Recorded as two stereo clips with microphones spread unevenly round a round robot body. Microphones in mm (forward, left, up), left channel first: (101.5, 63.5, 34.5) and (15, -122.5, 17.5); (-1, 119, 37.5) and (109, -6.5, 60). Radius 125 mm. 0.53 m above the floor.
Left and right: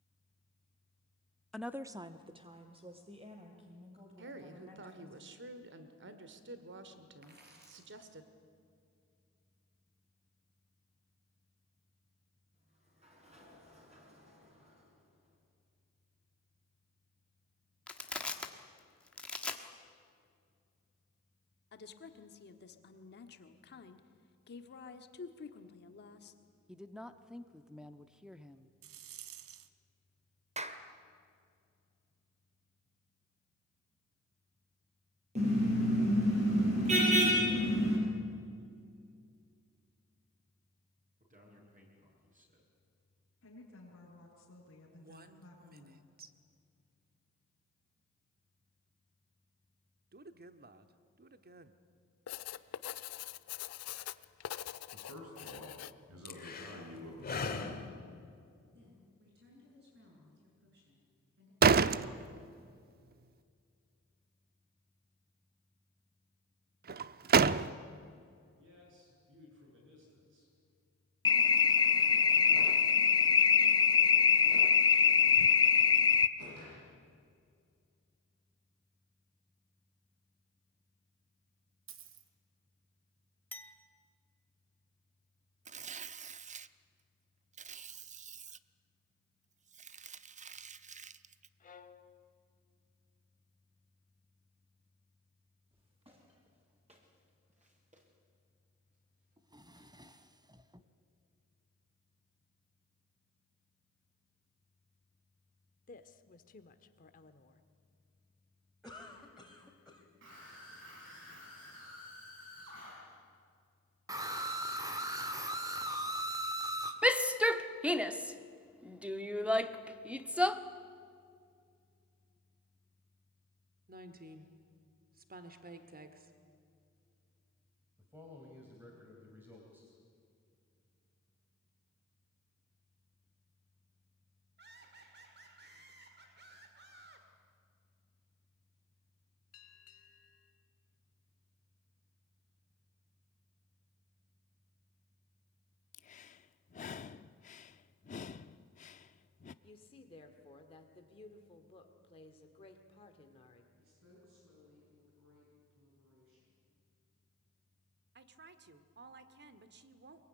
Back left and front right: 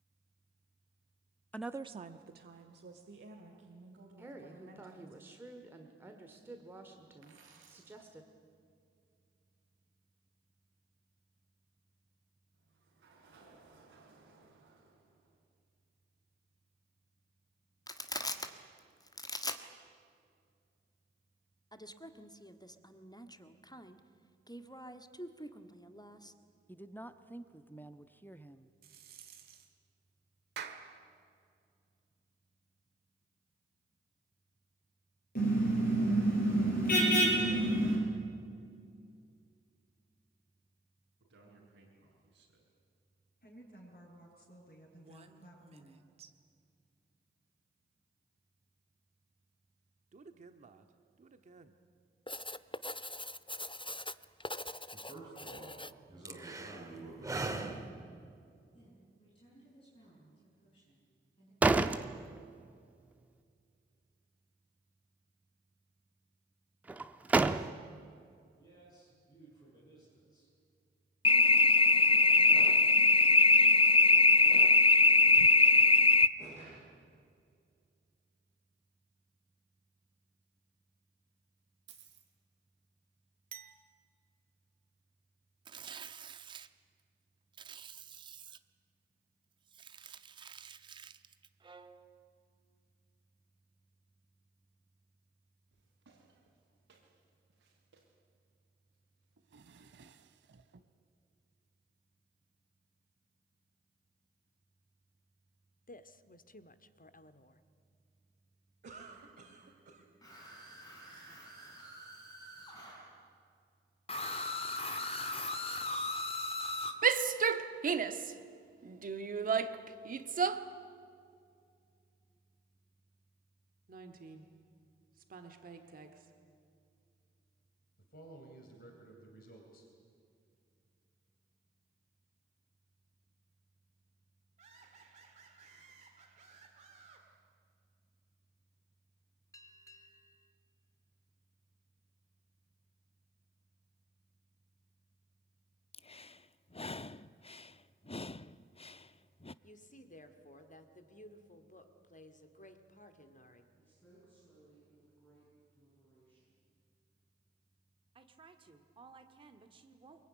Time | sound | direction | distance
1.5 | a woman speaking | 165° left | 0.7 m
4.2 | a woman speaking | 130° right | 1.5 m
7.2 | a dropped coin | 75° right | 4 m
12.5 | a sliding door | 55° right | 6 m
17.9 | crushing | 155° left | 1.4 m
21.7 | a woman speaking | 80° left | 1.5 m
26.7 | a woman speaking | 175° left | 0.8 m
28.8 | a rattle | 100° right | 1.1 m
30.6 | a clap | 60° right | 2.0 m
35.4 | a car horn | straight behind | 7.5 m
41.2 | a man speaking | 65° right | 8 m
43.4 | a woman speaking | 110° left | 5 m
44.9 | a woman speaking | 100° right | 1.5 m
50.1 | a man speaking | 95° right | 1.1 m
52.3 | writing | 70° left | 0.7 m
54.9 | a man speaking | 120° right | 6 m
56.2 | breathing | 25° left | 2.5 m
58.7 | a woman speaking | 165° right | 8 m
61.6 | a door slam | 135° right | 0.5 m
68.6 | a man speaking | 155° right | 8 m
71.2 | an alarm | 130° left | 0.6 m
76.4 | a whoosh | 125° right | 10 m
81.9 | a dropped coin | 95° right | 1.8 m
83.5 | a clink | 15° right | 1.7 m
85.7 | tearing paper | 105° right | 0.7 m
91.6 | a violin | 15° left | 1.5 m
95.7 | footsteps | 50° right | 7 m
99.4 | a drawer | 45° right | 1.3 m
105.9 | a woman speaking | 120° left | 1.2 m
108.8 | a cough | 25° right | 3 m
110.2 | a scream | 155° right | 4 m
114.1 | a scream | 175° left | 1.7 m
117.0 | a shout | 40° right | 1.4 m
123.9 | a woman speaking | 85° right | 1.5 m
128.0 | a man speaking | 165° left | 3 m
134.6 | laughter | 100° right | 2 m
139.5 | a bell | 60° left | 3 m
145.9 | breathing | 110° left | 0.5 m
149.6 | a woman speaking | 130° left | 2.0 m
153.8 | a woman speaking | 145° right | 8.5 m
158.2 | a woman speaking | 110° right | 1.5 m